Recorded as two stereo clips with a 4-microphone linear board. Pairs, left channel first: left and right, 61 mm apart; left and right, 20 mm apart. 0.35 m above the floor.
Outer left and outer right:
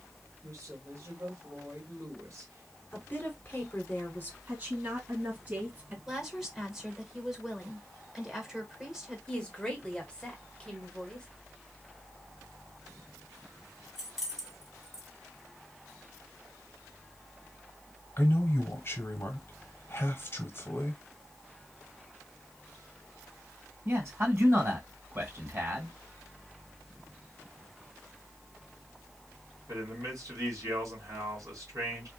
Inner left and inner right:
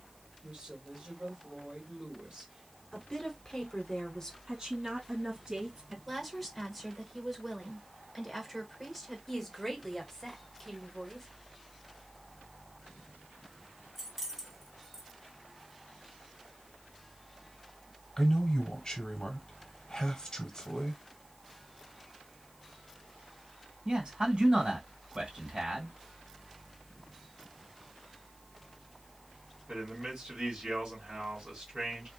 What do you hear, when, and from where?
0.4 s a woman speaking: 55° right (ahead or behind), 2.5 m
2.9 s a woman speaking: 30° left (ahead or behind), 1.3 m
4.5 s a woman speaking: 35° right (ahead or behind), 2.5 m
6.1 s a woman speaking: 5° right (ahead or behind), 1.3 m
9.3 s a woman speaking: 15° left (ahead or behind), 1.1 m
13.9 s keys jangling: 5° right (ahead or behind), 1.1 m
18.2 s a man speaking: 40° left (ahead or behind), 1.2 m
23.9 s a man speaking: 45° right (ahead or behind), 2.5 m
29.7 s a man speaking: 70° right (ahead or behind), 2.5 m